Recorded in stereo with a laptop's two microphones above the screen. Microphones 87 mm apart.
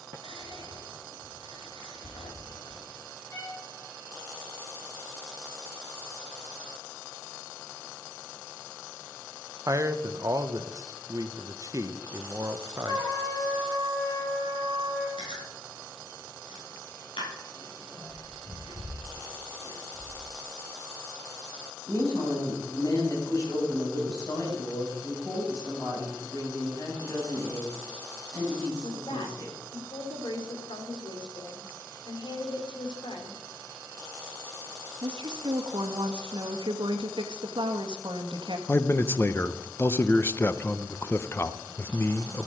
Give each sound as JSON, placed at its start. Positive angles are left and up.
{"t": 0.2, "sound": "whispering", "side_deg": 75, "distance_m": 3.0}
{"t": 3.3, "sound": "a violin", "side_deg": 40, "distance_m": 5.0}
{"t": 9.7, "sound": "a man speaking", "side_deg": -40, "distance_m": 0.8}
{"t": 12.9, "sound": "a trumpet", "side_deg": 50, "distance_m": 6.5}
{"t": 15.2, "sound": "chewing", "side_deg": 65, "distance_m": 7.0}
{"t": 21.9, "sound": "a woman speaking", "side_deg": 40, "distance_m": 6.5}
{"t": 28.8, "sound": "a woman speaking", "side_deg": 65, "distance_m": 2.5}
{"t": 35.0, "sound": "a woman speaking", "side_deg": -65, "distance_m": 1.5}
{"t": 38.7, "sound": "a man speaking", "side_deg": 25, "distance_m": 0.7}